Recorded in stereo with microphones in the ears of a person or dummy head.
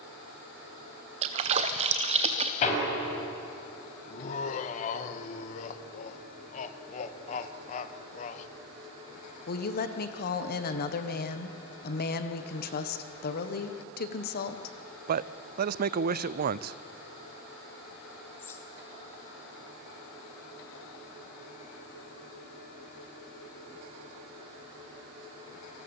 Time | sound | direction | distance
1.2 | a splash | 25° right (ahead or behind) | 0.8 m
2.6 | hammering | 40° left (ahead or behind) | 5.5 m
4.1 | laughter | 45° left (ahead or behind) | 1.8 m
9.5 | a woman speaking | 50° left (ahead or behind) | 1.5 m
15.1 | a man speaking | 45° right (ahead or behind) | 0.5 m
18.4 | a bird | 15° left (ahead or behind) | 0.6 m